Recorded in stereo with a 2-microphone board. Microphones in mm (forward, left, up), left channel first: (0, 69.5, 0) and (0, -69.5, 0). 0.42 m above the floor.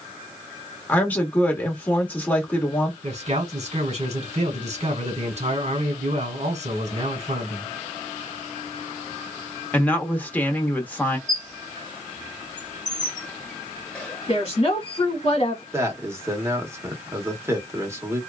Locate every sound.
0.9 s a woman speaking: 10° left (ahead or behind), 1.1 m
3.0 s a man speaking: 50° right (ahead or behind), 1.4 m
9.7 s a woman speaking: 10° left (ahead or behind), 0.7 m
11.3 s a squeak: 5° left (ahead or behind), 1.4 m
14.3 s a woman speaking: 40° left (ahead or behind), 1.5 m
15.7 s a man speaking: 20° right (ahead or behind), 0.9 m